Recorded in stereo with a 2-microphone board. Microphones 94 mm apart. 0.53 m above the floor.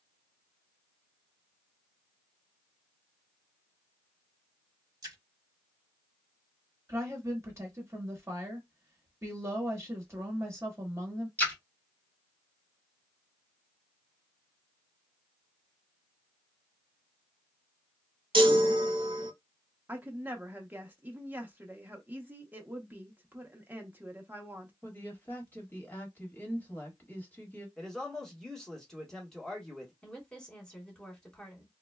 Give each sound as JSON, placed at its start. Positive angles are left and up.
{"t": 5.0, "sound": "a splash", "side_deg": -40, "distance_m": 0.8}
{"t": 6.9, "sound": "a woman speaking", "side_deg": -30, "distance_m": 1.1}
{"t": 11.4, "sound": "a splash", "side_deg": 15, "distance_m": 1.0}
{"t": 18.3, "sound": "a chime", "side_deg": -60, "distance_m": 0.7}
{"t": 19.9, "sound": "a woman speaking", "side_deg": -20, "distance_m": 0.6}
{"t": 24.8, "sound": "a woman speaking", "side_deg": 20, "distance_m": 1.4}
{"t": 27.8, "sound": "a man speaking", "side_deg": 5, "distance_m": 1.5}
{"t": 30.0, "sound": "a woman speaking", "side_deg": 10, "distance_m": 1.5}